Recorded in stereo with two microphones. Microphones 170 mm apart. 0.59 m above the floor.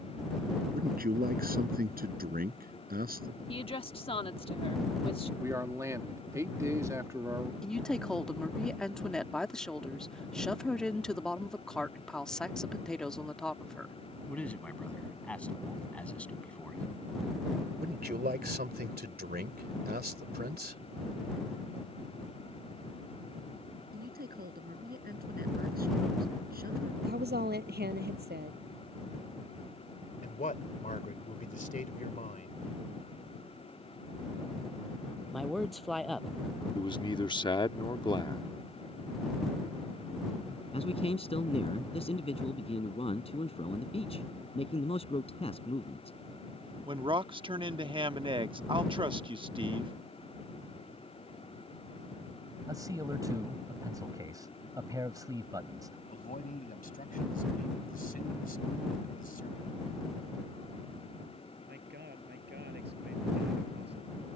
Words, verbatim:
Wouldn't you like something to drink? Asked. He addressed sonnets to her, which... We are landing eight days after our... You take hold of Marie Antoinette by the shoulders, shove her into the bottom of the cart, and pile sacks of potatoes on the top of her. What is it, my brother? Asked the wolf as it stood before him. Wouldn't you like something to drink? Asked the prince. You take hold of Marie Antoinette by the shoulders, shove her... That was all Aunt Hannah had said. And what, Margaret, will be the state of your mind? My words fly up. It was neither sad nor glad. As we came still nearer, this individual began to run to and fro on the beach, making the most grotesque movements. When rocks turn into ham and eggs, I'll trust you, Steve. A seal or two, a pencil case, a pair of sleeve buttons, avoiding the obstructions of the single spoon of the circle. My God, my God, exclaimed Jack.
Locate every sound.
0.7 s a man speaking: 60° right (ahead or behind)
3.5 s a woman speaking: 35° left (ahead or behind)
5.4 s a man speaking: 20° right (ahead or behind)
7.6 s a woman speaking: 5° left (ahead or behind)
14.3 s a man speaking: 10° left (ahead or behind)
17.8 s a man speaking: 70° right (ahead or behind)
23.9 s a woman speaking: 65° right (ahead or behind)
27.0 s a woman speaking: 70° right (ahead or behind)
30.2 s a man speaking: 50° left (ahead or behind)
35.3 s a man speaking: centre (ahead or behind)
36.8 s a man speaking: 25° left (ahead or behind)
40.7 s a man speaking: 35° left (ahead or behind)
46.9 s a man speaking: 30° right (ahead or behind)
52.7 s a man speaking: 20° right (ahead or behind)
56.1 s a man speaking: 55° left (ahead or behind)
61.6 s a man speaking: 85° right